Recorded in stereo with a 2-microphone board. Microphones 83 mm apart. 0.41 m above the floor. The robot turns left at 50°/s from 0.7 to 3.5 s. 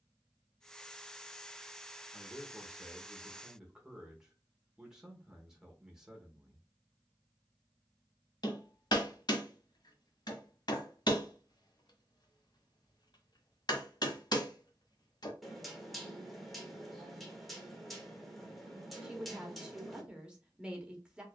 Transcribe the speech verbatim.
I therefore said it was a kind of courage which sometimes helped me suddenly. She would have two others made exactly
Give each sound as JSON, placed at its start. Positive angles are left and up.
{"t": 2.1, "sound": "a man speaking", "side_deg": -25, "distance_m": 1.1}
{"t": 8.4, "sound": "hammering", "side_deg": 55, "distance_m": 1.3}
{"t": 15.4, "sound": "knocking", "side_deg": 0, "distance_m": 1.1}
{"t": 19.0, "sound": "a woman speaking", "side_deg": -10, "distance_m": 1.0}